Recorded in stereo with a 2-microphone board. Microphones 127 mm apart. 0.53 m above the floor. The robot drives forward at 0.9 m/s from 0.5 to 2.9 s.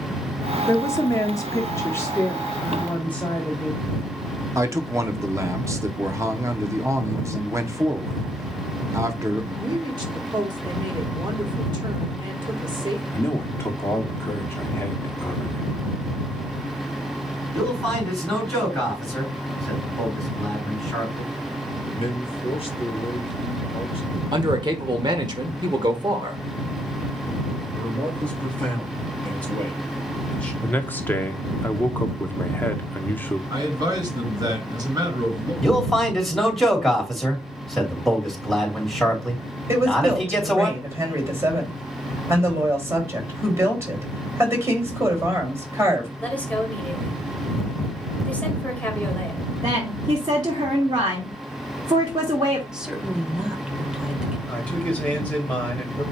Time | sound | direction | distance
0.7 | a woman speaking | 20° left (ahead or behind) | 1.0 m
4.5 | a man speaking | 25° right (ahead or behind) | 0.7 m
9.5 | a woman speaking | 35° right (ahead or behind) | 1.5 m
13.1 | a man speaking | 20° left (ahead or behind) | 1.4 m
17.5 | a man speaking | centre (ahead or behind) | 4.5 m
21.8 | a man speaking | 45° left (ahead or behind) | 1.2 m
24.3 | a man speaking | 35° right (ahead or behind) | 1.2 m
27.8 | a man speaking | 10° left (ahead or behind) | 2 m
30.6 | a man speaking | 15° left (ahead or behind) | 0.7 m
33.5 | a man speaking | 30° right (ahead or behind) | 2.5 m
35.6 | a man speaking | centre (ahead or behind) | 2.5 m
39.7 | a woman speaking | 20° right (ahead or behind) | 2.5 m
46.2 | a woman speaking | 10° left (ahead or behind) | 1.8 m
49.6 | a woman speaking | 35° right (ahead or behind) | 1.4 m
52.7 | a woman speaking | 5° right (ahead or behind) | 1.4 m
54.5 | a man speaking | 15° left (ahead or behind) | 2.5 m